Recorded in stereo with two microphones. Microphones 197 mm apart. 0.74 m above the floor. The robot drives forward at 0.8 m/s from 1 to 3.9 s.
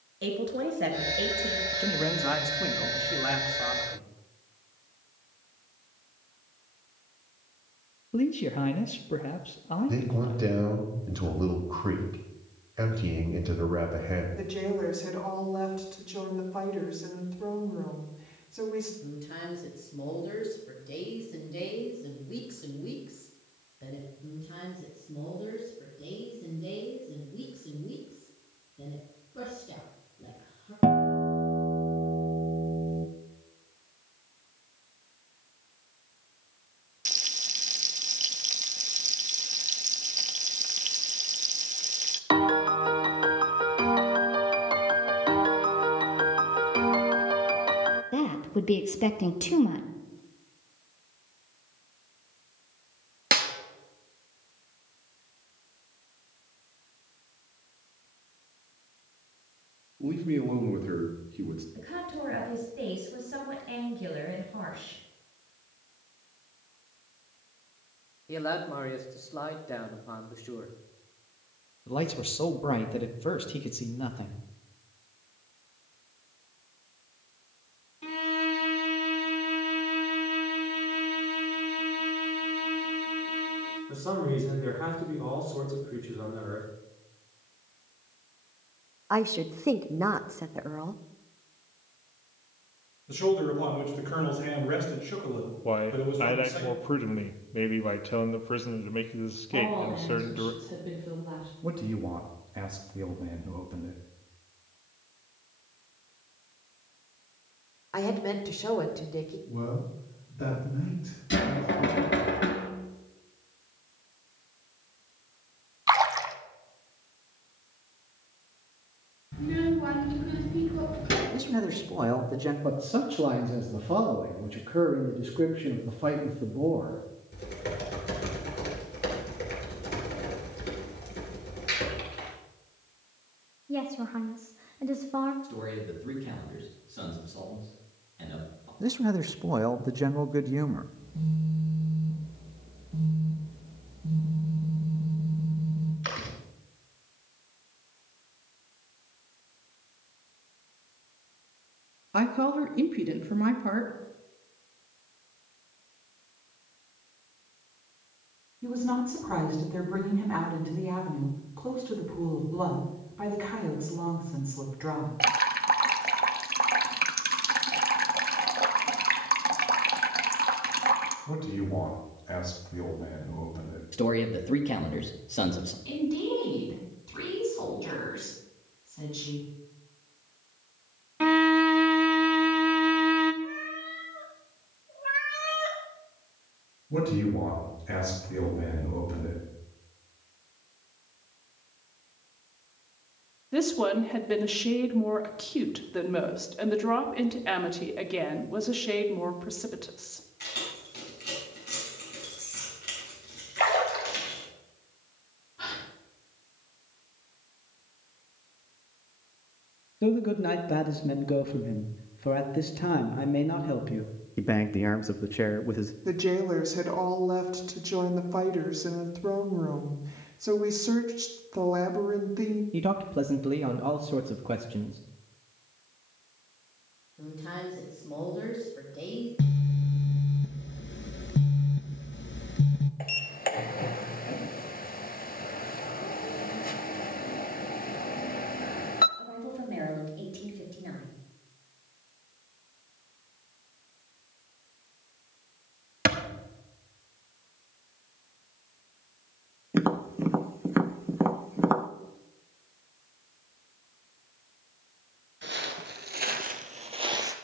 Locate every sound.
0.2 s a woman speaking: 70° right (ahead or behind), 3.5 m; by 1.7 s 75° right (ahead or behind), 3.5 m
1.8 s a man speaking: 5° left (ahead or behind), 1.1 m; by 4.0 s centre (ahead or behind), 2.5 m
8.1 s a man speaking: 40° left (ahead or behind), 0.7 m
9.9 s a man speaking: 20° right (ahead or behind), 3 m
14.4 s a woman speaking: 5° right (ahead or behind), 6 m
19.0 s a woman speaking: 50° left (ahead or behind), 3 m
24.2 s a woman speaking: 25° left (ahead or behind), 8 m
30.8 s a guitar: 40° right (ahead or behind), 0.7 m
37.0 s frying: 40° right (ahead or behind), 0.6 m
42.3 s a piano: 25° right (ahead or behind), 0.5 m
48.1 s a woman speaking: 35° left (ahead or behind), 0.9 m
53.3 s a snare drum: 50° right (ahead or behind), 1.4 m
60.0 s a man speaking: 50° right (ahead or behind), 1.8 m
61.8 s a woman speaking: 70° right (ahead or behind), 4 m
68.3 s a man speaking: 15° left (ahead or behind), 1.6 m
71.9 s a man speaking: 30° left (ahead or behind), 1.1 m
78.0 s a violin: 35° left (ahead or behind), 1.9 m
83.9 s a man speaking: 15° right (ahead or behind), 6.5 m
89.1 s a woman speaking: 15° right (ahead or behind), 0.7 m
93.1 s a man speaking: 60° left (ahead or behind), 5 m
95.7 s a man speaking: 30° left (ahead or behind), 0.8 m
99.5 s a woman speaking: 25° right (ahead or behind), 2.5 m
101.6 s a man speaking: 25° right (ahead or behind), 1.3 m
107.9 s a woman speaking: 15° left (ahead or behind), 2.0 m
109.5 s a man speaking: 70° left (ahead or behind), 5 m
111.3 s knocking: 70° left (ahead or behind), 1.1 m
115.9 s a splash: 20° right (ahead or behind), 0.8 m
119.3 s a child speaking: 85° left, 5 m
121.3 s a man speaking: 20° right (ahead or behind), 1.6 m
122.6 s a man speaking: 30° right (ahead or behind), 1.4 m
127.3 s typing on a keyboard: 55° left (ahead or behind), 3 m
133.7 s a woman speaking: 15° right (ahead or behind), 1.1 m
135.4 s a man speaking: 40° right (ahead or behind), 6.5 m
138.8 s a man speaking: 20° right (ahead or behind), 0.5 m
141.0 s a phone buzzing: 25° right (ahead or behind), 8 m
146.0 s chewing: 75° right (ahead or behind), 3 m
152.1 s a woman speaking: 50° right (ahead or behind), 1.3 m
158.6 s a woman speaking: 10° right (ahead or behind), 6.5 m
165.2 s dripping: 50° right (ahead or behind), 0.9 m
171.3 s a man speaking: 25° left (ahead or behind), 4.5 m
173.9 s a man speaking: 40° left (ahead or behind), 1.4 m
175.8 s a woman speaking: 30° left (ahead or behind), 8 m
181.2 s a violin: 10° right (ahead or behind), 1.3 m
183.4 s a cat meowing: 50° left (ahead or behind), 1.7 m
186.9 s a man speaking: 55° left (ahead or behind), 5 m
193.5 s a woman speaking: centre (ahead or behind), 1.7 m
200.4 s keys jangling: 55° left (ahead or behind), 4.5 m
203.6 s a splash: 50° left (ahead or behind), 3 m
205.6 s a gasp: 25° left (ahead or behind), 4.5 m
210.0 s a man speaking: 50° left (ahead or behind), 1.3 m
214.4 s a man speaking: 15° left (ahead or behind), 0.7 m
216.1 s a woman speaking: 15° right (ahead or behind), 1.7 m
222.7 s a man speaking: 30° right (ahead or behind), 0.8 m
227.2 s a woman speaking: 20° left (ahead or behind), 4 m
229.4 s a phone buzzing: 70° left (ahead or behind), 0.6 m
233.0 s a sliding door: 45° left (ahead or behind), 0.7 m
239.2 s a woman speaking: 55° right (ahead or behind), 5 m
246.1 s a clap: 50° right (ahead or behind), 1.2 m
249.7 s tapping: 10° right (ahead or behind), 0.5 m
255.4 s footsteps: 65° right (ahead or behind), 1.6 m; by 257.4 s 15° right (ahead or behind), 1.1 m